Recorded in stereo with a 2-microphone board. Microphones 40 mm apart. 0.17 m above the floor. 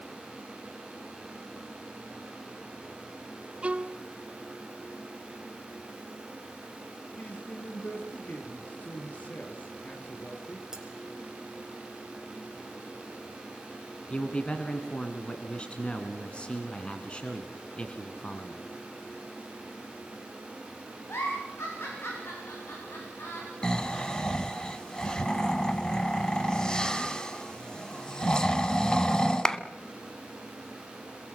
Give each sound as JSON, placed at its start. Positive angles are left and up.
{"t": 3.6, "sound": "a violin", "side_deg": -30, "distance_m": 0.7}
{"t": 7.2, "sound": "a man speaking", "side_deg": 35, "distance_m": 4.0}
{"t": 10.7, "sound": "cutlery clinking", "side_deg": -15, "distance_m": 4.5}
{"t": 14.1, "sound": "a man speaking", "side_deg": 25, "distance_m": 1.8}
{"t": 21.1, "sound": "a giggle", "side_deg": 80, "distance_m": 9.5}
{"t": 23.6, "sound": "snoring", "side_deg": 20, "distance_m": 1.2}
{"t": 29.4, "sound": "a clap", "side_deg": 15, "distance_m": 1.0}